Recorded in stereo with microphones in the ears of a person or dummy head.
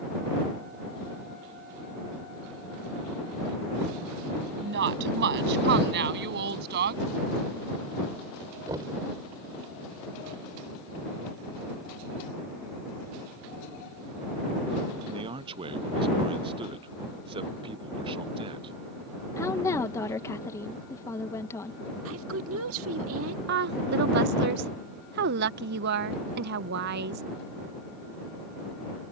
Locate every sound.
4.6 s a woman speaking: 65° right (ahead or behind); by 7.0 s 60° right (ahead or behind)
8.7 s knocking: 20° right (ahead or behind)
15.1 s a man speaking: 20° right (ahead or behind)
19.4 s a woman speaking: 15° left (ahead or behind)
22.1 s a woman speaking: 80° right
23.5 s a woman speaking: 55° right (ahead or behind)